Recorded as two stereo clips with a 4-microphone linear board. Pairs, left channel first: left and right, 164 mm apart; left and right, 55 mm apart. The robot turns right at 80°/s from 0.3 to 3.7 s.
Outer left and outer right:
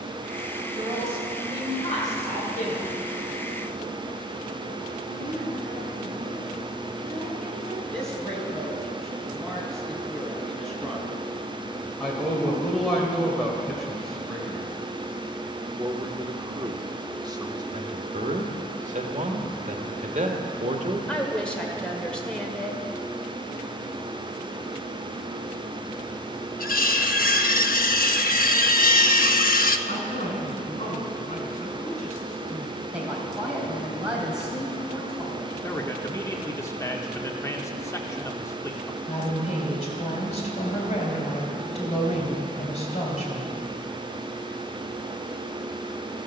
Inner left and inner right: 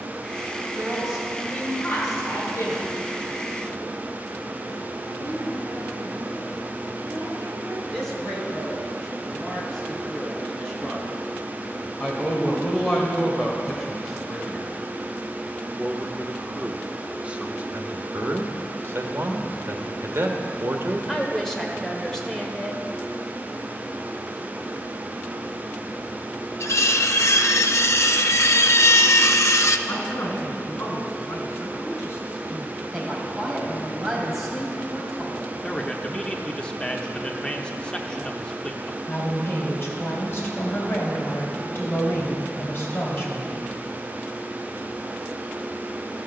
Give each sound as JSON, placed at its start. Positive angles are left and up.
{"t": 0.7, "sound": "a woman speaking", "azimuth_deg": -45, "distance_m": 2.5}
{"t": 5.1, "sound": "a woman speaking", "side_deg": -55, "distance_m": 3.0}
{"t": 7.9, "sound": "a man speaking", "side_deg": 5, "distance_m": 3.0}
{"t": 12.0, "sound": "a man speaking", "side_deg": 5, "distance_m": 1.8}
{"t": 15.8, "sound": "a man speaking", "side_deg": -25, "distance_m": 0.8}
{"t": 17.7, "sound": "a man speaking", "side_deg": -50, "distance_m": 1.2}
{"t": 21.1, "sound": "a woman speaking", "side_deg": 5, "distance_m": 1.5}
{"t": 26.6, "sound": "cutlery clinking", "side_deg": 60, "distance_m": 0.6}
{"t": 29.9, "sound": "a man speaking", "side_deg": 45, "distance_m": 4.5}
{"t": 32.9, "sound": "a woman speaking", "side_deg": -5, "distance_m": 3.0}
{"t": 35.6, "sound": "a man speaking", "side_deg": 15, "distance_m": 0.8}
{"t": 39.1, "sound": "a woman speaking", "side_deg": 45, "distance_m": 3.0}